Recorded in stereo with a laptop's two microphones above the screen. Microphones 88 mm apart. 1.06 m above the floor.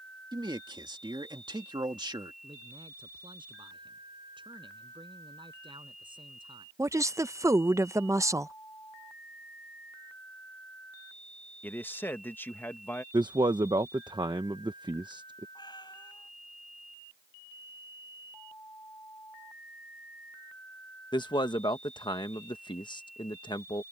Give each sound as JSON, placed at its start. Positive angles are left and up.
{"t": 0.3, "sound": "a man speaking", "side_deg": -60}
{"t": 2.4, "sound": "a man speaking", "side_deg": -70}
{"t": 6.8, "sound": "a woman speaking", "side_deg": -35}
{"t": 11.6, "sound": "a man speaking", "side_deg": 25}
{"t": 13.1, "sound": "a man speaking", "side_deg": -60}
{"t": 15.6, "sound": "a cat meowing", "side_deg": 55}
{"t": 21.1, "sound": "a man speaking", "side_deg": 60}